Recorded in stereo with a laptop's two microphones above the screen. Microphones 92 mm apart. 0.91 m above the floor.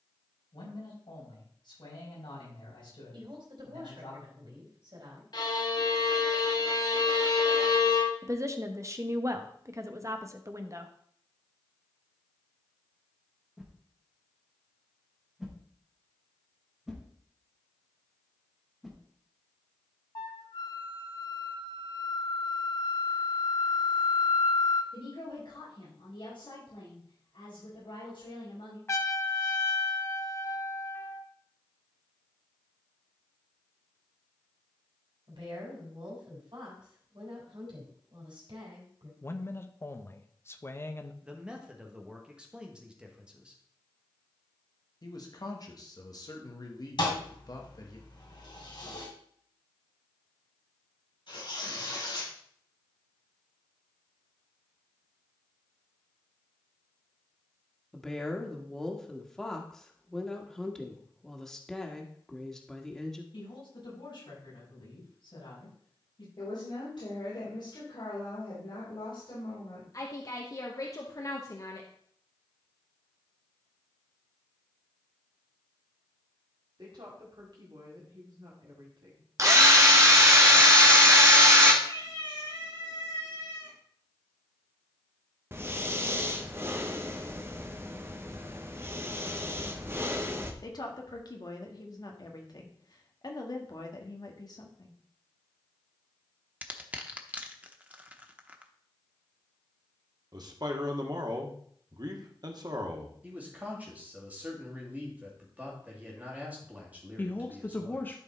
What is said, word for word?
One minute only. Swaying and nodding there I stood, "He holds the and then I divorce record, I dropped believe," said I. The position of this she knew well, because it was opposite the window. The negro had caught him on the outside plane, as with the bridle trailing among The bear, the wolf, and the fox went out hunting, while the stag gripped. One minute only. Swaying and The method of the work explains these differences. He was conscious of a certain relief at the thought that he The bear, the wolf, and the fox went out hunting, while the stag grazed by the edge of. "He holds the divorce record, I believe," said I. It was known to her that Mister Carlyle had not lost a moment. I think I hear Rachel pronouncing on it. They taught the Perky boy that he was not everything. They taught the Perky boy that he was not everything, and the Lint boy that he might be something. A spider on the morrow, grief and sorrow. He was conscious of a certain relief at the thought that he had not asked Blanche Leary to be his wife. He holds the divorce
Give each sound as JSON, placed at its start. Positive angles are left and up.
{"t": 0.5, "sound": "a man speaking", "side_deg": 65, "distance_m": 5.0}
{"t": 3.1, "sound": "a woman speaking", "side_deg": -60, "distance_m": 3.0}
{"t": 5.3, "sound": "a violin", "side_deg": 50, "distance_m": 1.0}
{"t": 8.2, "sound": "a woman speaking", "side_deg": -40, "distance_m": 0.8}
{"t": 13.6, "sound": "a whoosh", "side_deg": -5, "distance_m": 1.2}
{"t": 20.1, "sound": "a flute", "side_deg": 75, "distance_m": 1.5}
{"t": 24.9, "sound": "a woman speaking", "side_deg": 75, "distance_m": 5.0}
{"t": 28.9, "sound": "a trumpet", "side_deg": 35, "distance_m": 0.8}
{"t": 35.3, "sound": "a woman speaking", "side_deg": -70, "distance_m": 4.0}
{"t": 39.2, "sound": "a man speaking", "side_deg": 30, "distance_m": 0.7}
{"t": 41.2, "sound": "a man speaking", "side_deg": -10, "distance_m": 1.2}
{"t": 45.0, "sound": "a man speaking", "side_deg": 45, "distance_m": 1.3}
{"t": 47.0, "sound": "a thud", "side_deg": 65, "distance_m": 3.0}
{"t": 51.3, "sound": "tearing paper", "side_deg": 65, "distance_m": 6.0}
{"t": 57.9, "sound": "a woman speaking", "side_deg": 5, "distance_m": 1.4}
{"t": 63.3, "sound": "a woman speaking", "side_deg": 70, "distance_m": 5.0}
{"t": 66.4, "sound": "a woman speaking", "side_deg": 70, "distance_m": 3.5}
{"t": 69.9, "sound": "a woman speaking", "side_deg": 40, "distance_m": 1.0}
{"t": 76.8, "sound": "a woman speaking", "side_deg": -60, "distance_m": 1.9}
{"t": 79.4, "sound": "a drill", "side_deg": -40, "distance_m": 1.4}
{"t": 81.8, "sound": "a cat meowing", "side_deg": 75, "distance_m": 5.5}
{"t": 85.5, "sound": "breathing", "side_deg": -30, "distance_m": 0.8}
{"t": 90.6, "sound": "a woman speaking", "side_deg": 50, "distance_m": 1.4}
{"t": 96.6, "sound": "crushing", "side_deg": -15, "distance_m": 1.0}
{"t": 100.3, "sound": "a man speaking", "side_deg": -50, "distance_m": 1.7}
{"t": 103.2, "sound": "a man speaking", "side_deg": -20, "distance_m": 2.0}
{"t": 107.2, "sound": "a woman speaking", "side_deg": 20, "distance_m": 0.7}